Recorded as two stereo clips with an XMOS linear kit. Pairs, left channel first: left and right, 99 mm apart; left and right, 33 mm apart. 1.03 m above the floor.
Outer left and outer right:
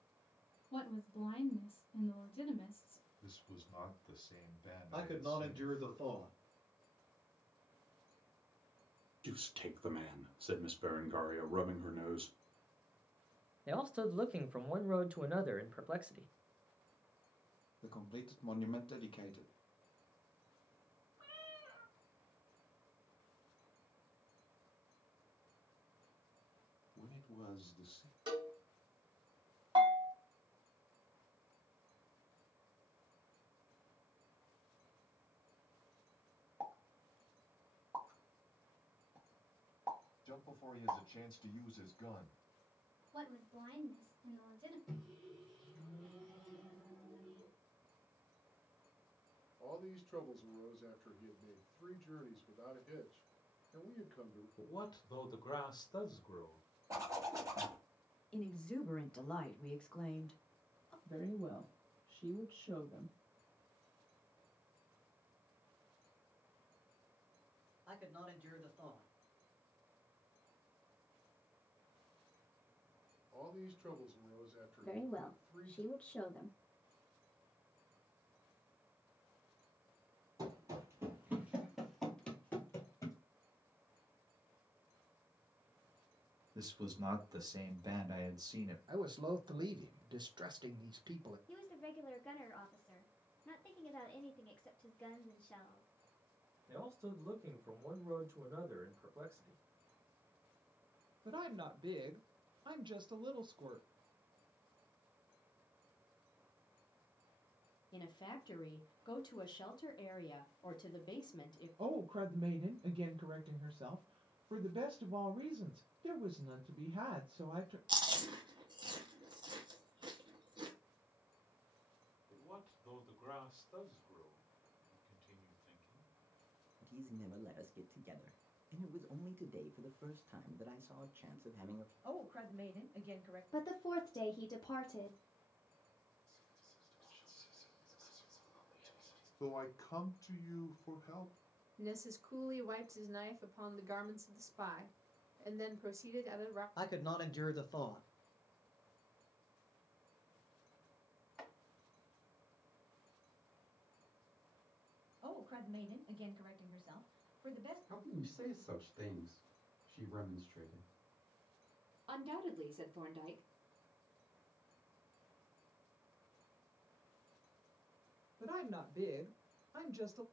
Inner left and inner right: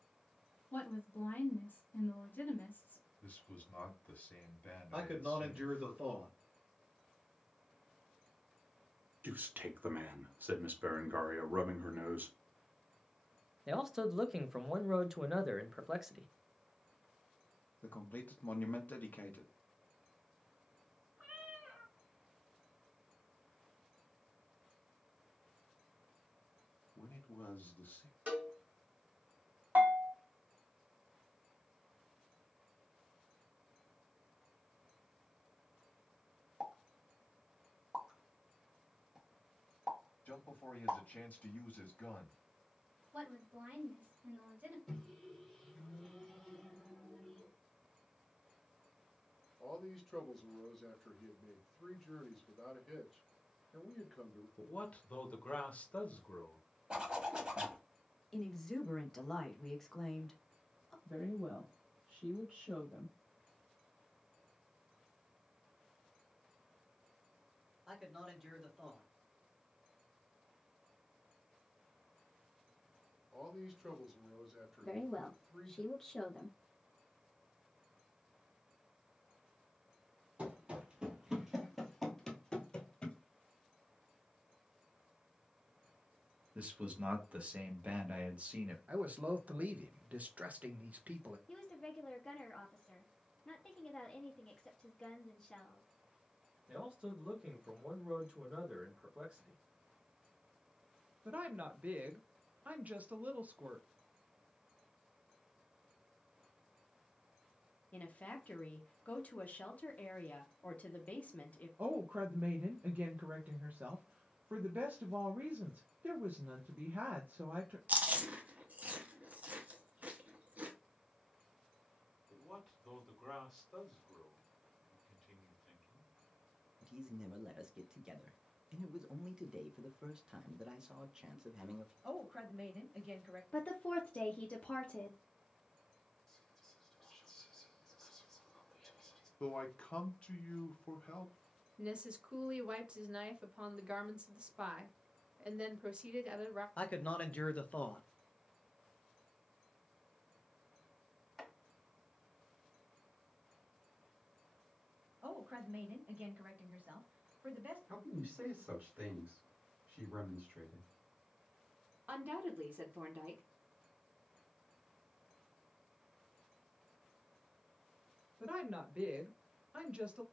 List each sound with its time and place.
0.7 s a woman speaking: 70° left (ahead or behind), 1.1 m
3.2 s a man speaking: 50° left (ahead or behind), 1.4 m
4.9 s a man speaking: 45° right (ahead or behind), 1.0 m
9.2 s a man speaking: 65° right (ahead or behind), 0.8 m
13.7 s a man speaking: 10° right (ahead or behind), 0.5 m
17.8 s a man speaking: 60° left (ahead or behind), 0.7 m
21.2 s a cat meowing: 40° right (ahead or behind), 1.9 m
26.9 s a man speaking: 70° left (ahead or behind), 0.7 m
28.3 s a cowbell: 55° right (ahead or behind), 1.8 m
29.8 s a bell: 55° right (ahead or behind), 0.9 m
36.6 s a pop: 20° right (ahead or behind), 0.9 m
40.2 s a man speaking: 60° left (ahead or behind), 1.3 m
43.1 s a woman speaking: 55° right (ahead or behind), 1.8 m
44.9 s a microwave: 5° left (ahead or behind), 1.1 m
49.6 s a man speaking: centre (ahead or behind), 1.3 m
54.6 s a man speaking: 45° left (ahead or behind), 0.8 m
56.9 s a zipper: 30° right (ahead or behind), 1.2 m
58.3 s a woman speaking: 10° left (ahead or behind), 0.9 m
61.0 s a woman speaking: 35° right (ahead or behind), 1.6 m
67.9 s a man speaking: 15° right (ahead or behind), 1.5 m
73.3 s a man speaking: 10° right (ahead or behind), 1.4 m
74.8 s a woman speaking: 10° left (ahead or behind), 0.6 m
80.4 s running footsteps: 40° right (ahead or behind), 1.3 m; by 83.2 s 35° left (ahead or behind), 1.3 m
86.5 s a man speaking: 40° right (ahead or behind), 0.9 m
88.9 s a man speaking: 50° right (ahead or behind), 0.6 m
91.5 s a woman speaking: 10° left (ahead or behind), 0.7 m
96.7 s a man speaking: 30° right (ahead or behind), 0.9 m
101.2 s a woman speaking: 50° right (ahead or behind), 0.5 m
107.9 s a woman speaking: 45° left (ahead or behind), 0.7 m
111.8 s a woman speaking: 55° right (ahead or behind), 0.5 m
117.9 s chewing: 50° right (ahead or behind), 0.7 m
122.3 s a man speaking: 5° right (ahead or behind), 1.7 m
126.8 s a man speaking: 25° right (ahead or behind), 0.5 m
132.0 s a woman speaking: 20° right (ahead or behind), 1.1 m
133.5 s a woman speaking: 40° left (ahead or behind), 0.6 m
136.3 s whispering: 10° left (ahead or behind), 1.3 m
139.4 s a man speaking: 35° left (ahead or behind), 0.6 m
141.8 s a woman speaking: 30° right (ahead or behind), 0.6 m
146.8 s a man speaking: 45° left (ahead or behind), 0.5 m
151.4 s chopping: centre (ahead or behind), 1.7 m
155.2 s a woman speaking: 55° right (ahead or behind), 1.0 m
157.9 s a man speaking: 55° right (ahead or behind), 1.9 m
162.1 s a woman speaking: 65° right (ahead or behind), 0.8 m
168.4 s a woman speaking: 35° right (ahead or behind), 0.7 m